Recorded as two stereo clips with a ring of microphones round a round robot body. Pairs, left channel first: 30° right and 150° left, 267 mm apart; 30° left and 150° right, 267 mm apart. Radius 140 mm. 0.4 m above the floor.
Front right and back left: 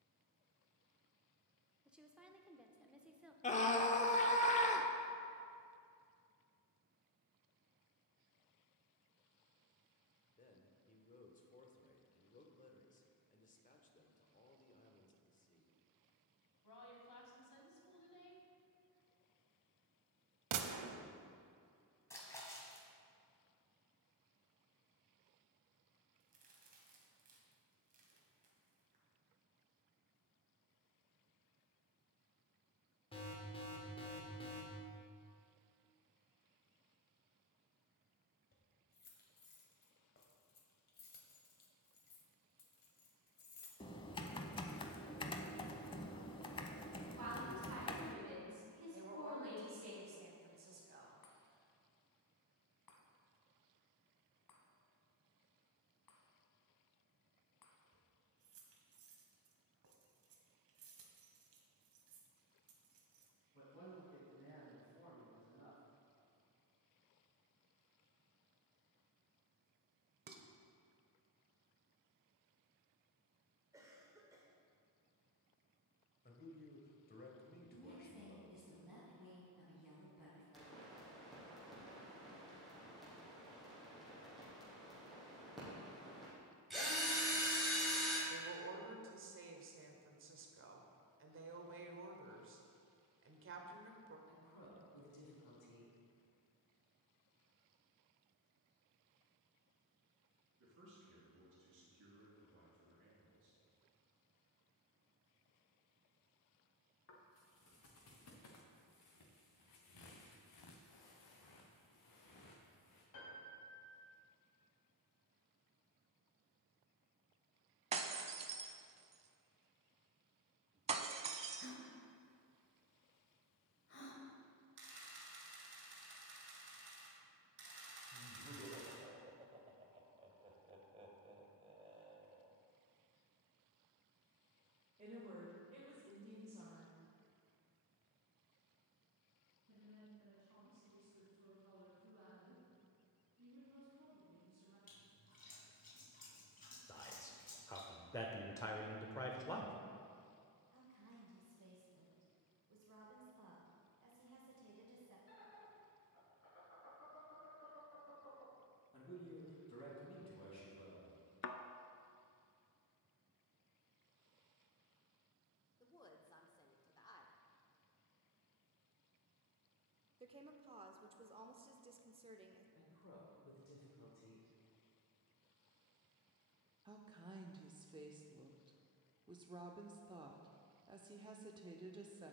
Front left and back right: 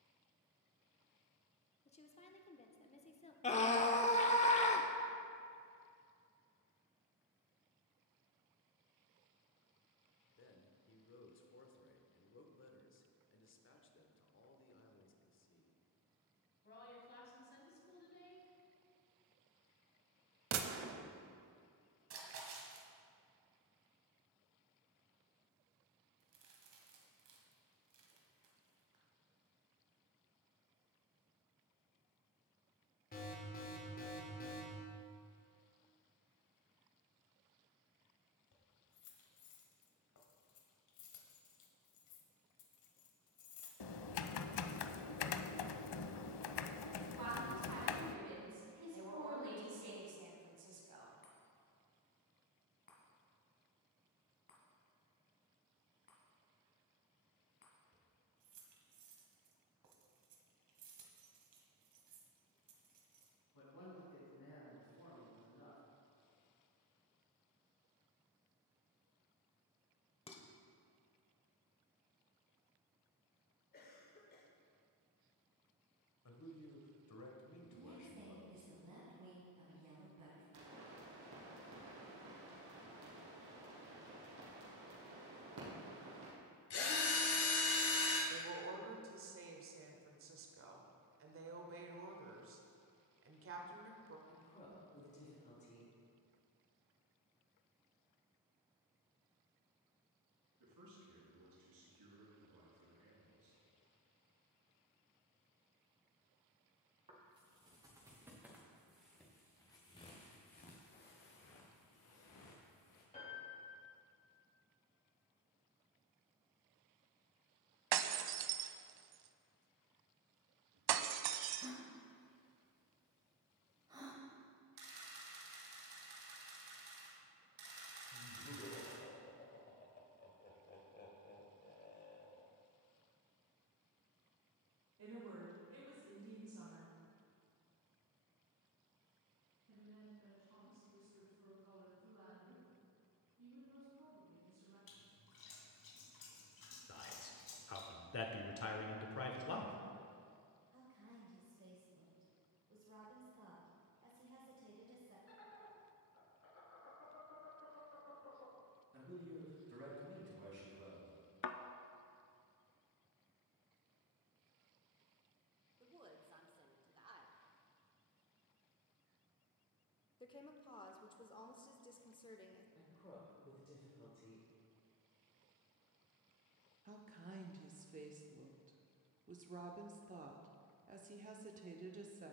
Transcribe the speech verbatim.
But she was finally convinced that Missy Silk... Then he rose forthright and wrote letters and dispatched them to all the islands of the sea. Were all your class in Sunday school today? But one wicked man informing was enough. And will you direct me to what you want? Next thing is the left wing of a yellow butterfly. They were ordered to save San Francisco, and they obeyed orders. And Captain McBurney, with difficulty. The first care was to secure the life of the animals. In a word, it was indeed summer. And the man had a chance to whisper for a color of the land, even most probably surrounded. Besides, how could that be retiring into private life? How kind his face looked, was Robin's thought as he hesitated a second. And will you direct me to where she was? There came a pause which was almost as disconcerting as... And Crook, with difficulty. How kind his face looked, was Robin's thought, as he hesitated a second.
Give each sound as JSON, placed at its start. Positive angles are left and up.
{"t": 1.9, "sound": "a woman speaking", "azimuth_deg": 65, "distance_m": 1.0}
{"t": 3.4, "sound": "a scream", "azimuth_deg": -5, "distance_m": 0.8}
{"t": 10.4, "sound": "a man speaking", "azimuth_deg": 20, "distance_m": 1.3}
{"t": 16.6, "sound": "a woman speaking", "azimuth_deg": -25, "distance_m": 3.0}
{"t": 20.5, "sound": "a gunshot", "azimuth_deg": 170, "distance_m": 0.9}
{"t": 22.1, "sound": "a splash", "azimuth_deg": -110, "distance_m": 1.9}
{"t": 26.2, "sound": "a crack", "azimuth_deg": -150, "distance_m": 2.5}
{"t": 33.1, "sound": "an alarm", "azimuth_deg": 20, "distance_m": 2.0}
{"t": 38.5, "sound": "keys jangling", "azimuth_deg": 25, "distance_m": 1.8}
{"t": 43.8, "sound": "typing on a keyboard", "azimuth_deg": 45, "distance_m": 0.5}
{"t": 47.1, "sound": "a woman speaking", "azimuth_deg": -170, "distance_m": 4.0}
{"t": 48.9, "sound": "a woman speaking", "azimuth_deg": -155, "distance_m": 3.0}
{"t": 51.2, "sound": "a chime", "azimuth_deg": -30, "distance_m": 1.9}
{"t": 57.9, "sound": "keys jangling", "azimuth_deg": -170, "distance_m": 1.9}
{"t": 63.5, "sound": "a man speaking", "azimuth_deg": 25, "distance_m": 4.5}
{"t": 70.3, "sound": "dishes clattering", "azimuth_deg": 100, "distance_m": 1.1}
{"t": 73.7, "sound": "a cough", "azimuth_deg": 75, "distance_m": 1.4}
{"t": 76.2, "sound": "a man speaking", "azimuth_deg": 20, "distance_m": 1.9}
{"t": 77.7, "sound": "a woman speaking", "azimuth_deg": -125, "distance_m": 3.0}
{"t": 80.5, "sound": "a pop", "azimuth_deg": -120, "distance_m": 4.0}
{"t": 86.7, "sound": "a drill", "azimuth_deg": 60, "distance_m": 3.0}
{"t": 88.3, "sound": "a woman speaking", "azimuth_deg": 180, "distance_m": 1.4}
{"t": 94.3, "sound": "a woman speaking", "azimuth_deg": -35, "distance_m": 4.0}
{"t": 100.6, "sound": "a man speaking", "azimuth_deg": -165, "distance_m": 4.5}
{"t": 107.1, "sound": "footsteps", "azimuth_deg": -80, "distance_m": 3.0}
{"t": 113.1, "sound": "a piano", "azimuth_deg": -35, "distance_m": 3.0}
{"t": 117.9, "sound": "breaking glass", "azimuth_deg": -140, "distance_m": 0.6}
{"t": 121.6, "sound": "a gasp", "azimuth_deg": -75, "distance_m": 1.5}
{"t": 124.8, "sound": "a camera shutter", "azimuth_deg": -160, "distance_m": 3.5}
{"t": 128.1, "sound": "laughter", "azimuth_deg": 80, "distance_m": 2.5}
{"t": 135.0, "sound": "a woman speaking", "azimuth_deg": -150, "distance_m": 2.0}
{"t": 139.7, "sound": "a woman speaking", "azimuth_deg": -170, "distance_m": 4.0}
{"t": 144.9, "sound": "a splash", "azimuth_deg": 30, "distance_m": 3.0}
{"t": 146.9, "sound": "a man speaking", "azimuth_deg": 45, "distance_m": 1.1}
{"t": 150.7, "sound": "a woman speaking", "azimuth_deg": 170, "distance_m": 1.9}
{"t": 155.3, "sound": "laughter", "azimuth_deg": -15, "distance_m": 4.5}
{"t": 158.9, "sound": "a man speaking", "azimuth_deg": -100, "distance_m": 4.0}
{"t": 161.4, "sound": "a thud", "azimuth_deg": 5, "distance_m": 0.6}
{"t": 165.8, "sound": "a woman speaking", "azimuth_deg": -95, "distance_m": 1.0}
{"t": 170.2, "sound": "a woman speaking", "azimuth_deg": 90, "distance_m": 0.9}
{"t": 172.8, "sound": "a woman speaking", "azimuth_deg": -35, "distance_m": 1.5}
{"t": 176.8, "sound": "a woman speaking", "azimuth_deg": -155, "distance_m": 0.8}